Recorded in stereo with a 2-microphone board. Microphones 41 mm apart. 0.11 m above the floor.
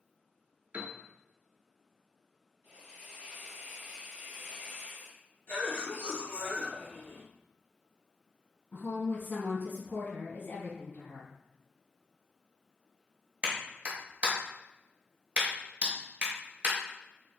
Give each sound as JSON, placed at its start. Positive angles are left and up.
{"t": 0.7, "sound": "a piano", "side_deg": -40, "distance_m": 0.6}
{"t": 2.6, "sound": "a hiss", "side_deg": -25, "distance_m": 1.5}
{"t": 5.5, "sound": "a cough", "side_deg": 45, "distance_m": 1.9}
{"t": 8.7, "sound": "a woman speaking", "side_deg": 50, "distance_m": 1.8}
{"t": 13.4, "sound": "a clap", "side_deg": -35, "distance_m": 1.2}